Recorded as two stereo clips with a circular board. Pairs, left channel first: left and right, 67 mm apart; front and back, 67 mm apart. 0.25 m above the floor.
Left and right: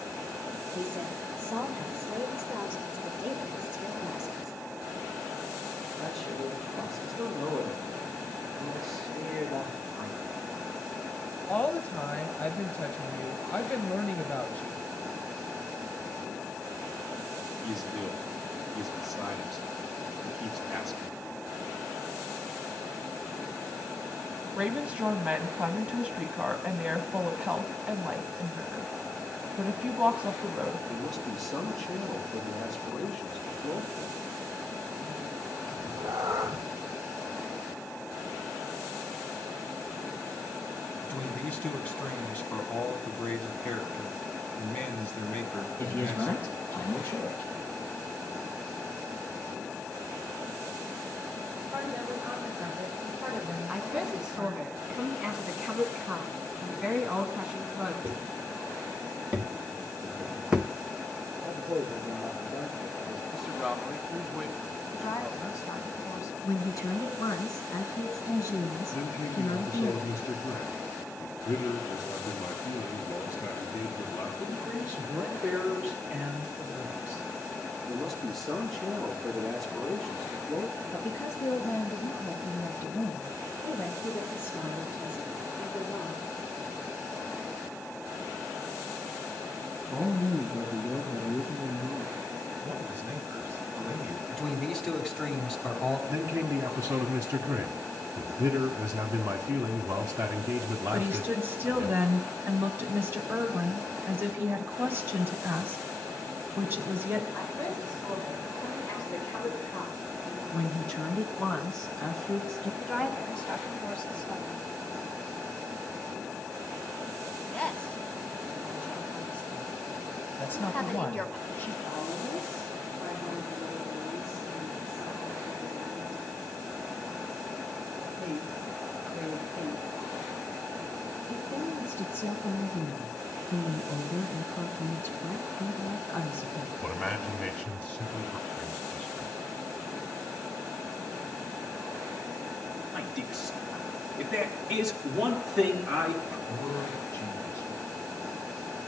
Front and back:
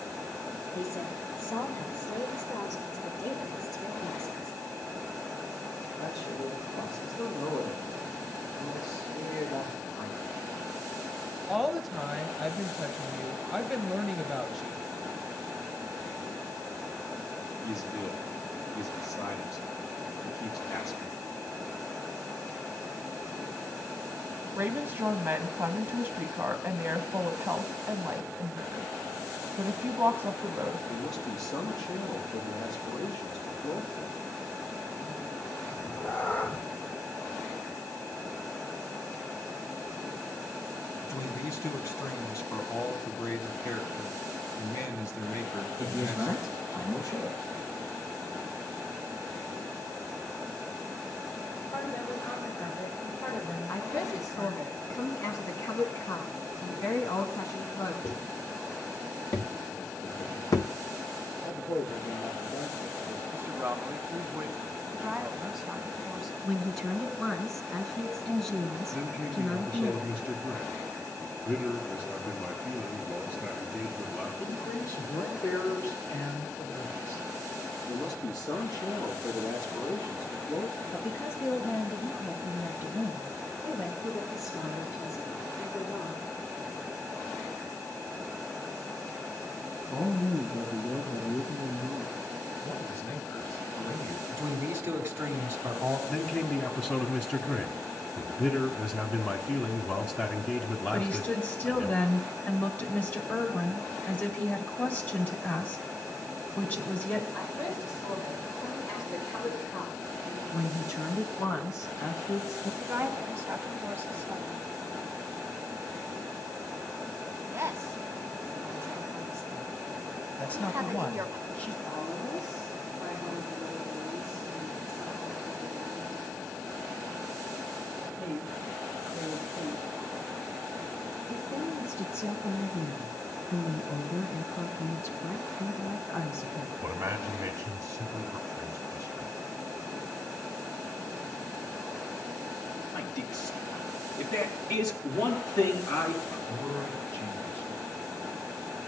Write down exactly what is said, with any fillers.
He said, Saul had slaves thousands, but David has ten thousands. Actually, I don't know it. I'm scared that I'm... All the time I've been touching you, I've been learning about you. He's good. He's been silent. He keeps asking. Raven-strong men climb into a streetcar, and they are full of health and life and vigor. But a few blocks off the road, there must be some channel for the aspirations to flow through. Between these two extremes are all the grades of character, and man is their maker. If he is right, I will show it. Part of them was on the carpet, and part of them was... I fancied Sorger coming out of the covered car in very old-fashioned clothes. Mister Romilly, please wait for me. The driver started the horse. When he turned it once, Alfred's ingenious... Then came the episode of Mister Grant. But bitter as have been my feelings whilst that engagement lasted... He creates bread bearers and avoidance. There must be some channel for their aspirations to flow through. But because the old man did not let him left alone, we went. Rebecca smiled pleasantly and went on. All knew that the Lord had risen indeed. One of his neighbors, a lady... Between these two extremes are all... Then came the episode of Mister Grant. But bitter as have been my feelings whilst that engagement lasted... But he stood still then and looked at Mister Irwin as if he had a question to ask, which it was yet... I fancied Sorger coming out of the covered car. When he turned it once, Alfred's... The driver started the horses slowly. Yes, said Angel earnestly. That's you not the one. Your... She's all of us, cried one of the little boys in the excitement of the moment. Kate, queried Kate. It balanced itself on the rim, leaning over and cocking its bright bead-like eyes at her. But imagination simply refused to speak. My dear sir, if there is one thing I... Glory, Jameson.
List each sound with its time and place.
0.7 s a woman speaking: 35° right, 4 m; by 4.6 s 10° right, 5.5 m
6.0 s a man speaking: 5° left, 5 m
11.5 s a woman speaking: 95° left, 1.0 m
17.6 s a man speaking: straight ahead, 4 m
24.6 s a woman speaking: 145° right, 1.4 m
30.9 s a man speaking: straight ahead, 5 m
35.7 s a cat meowing: 60° right, 1.1 m
41.0 s a man speaking: 30° left, 2 m
45.8 s a man speaking: 25° left, 5.5 m
51.7 s a woman speaking: 25° right, 3.5 m
53.7 s a woman speaking: 15° right, 2.0 m
58.0 s footsteps: 30° right, 2.5 m; by 60.7 s 10° right, 0.9 m
61.4 s a man speaking: 10° left, 5.5 m
63.3 s a man speaking: 170° right, 1.0 m
64.9 s a woman speaking: 90° left, 2.5 m
66.4 s a woman speaking: 80° left, 3.5 m
68.9 s a man speaking: 65° left, 2.5 m
74.4 s a man speaking: 20° right, 7 m
77.9 s a man speaking: 5° left, 6 m
80.9 s a woman speaking: 45° left, 4.5 m
84.0 s a woman speaking: 30° left, 8 m
89.9 s a man speaking: 35° left, 4 m
92.6 s a man speaking: 35° right, 3.5 m
94.3 s a man speaking: 175° left, 1.6 m
96.1 s a man speaking: 50° right, 1.3 m
100.9 s a woman speaking: 50° right, 2 m
107.3 s a woman speaking: 40° left, 9.5 m
110.5 s a woman speaking: 20° left, 3 m
112.8 s a woman speaking: 150° left, 1.4 m
117.5 s a woman speaking: 155° left, 1.4 m
120.4 s a man speaking: 55° left, 1.1 m
121.8 s a woman speaking: 45° left, 7 m
128.2 s a woman speaking: straight ahead, 6.5 m
131.3 s a woman speaking: 40° left, 2.5 m
136.8 s a man speaking: 160° left, 1.6 m
142.9 s a man speaking: 10° right, 5 m
146.5 s a man speaking: 50° left, 3 m